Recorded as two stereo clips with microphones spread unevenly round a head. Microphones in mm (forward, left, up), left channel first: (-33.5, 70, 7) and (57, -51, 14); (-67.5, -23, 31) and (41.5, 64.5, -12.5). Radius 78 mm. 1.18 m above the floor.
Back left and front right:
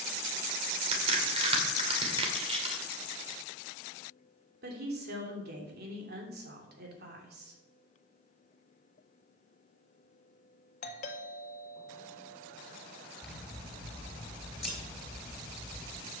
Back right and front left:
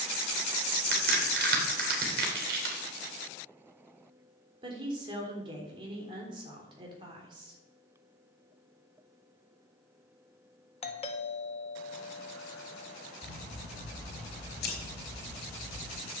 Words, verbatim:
But he seldom gave any unsought advice.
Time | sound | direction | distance
0.9 | a crack | straight ahead | 2.5 m
4.6 | a woman speaking | 25° right | 3 m
10.8 | a doorbell | 165° left | 1.7 m
13.2 | scissors | 140° right | 5 m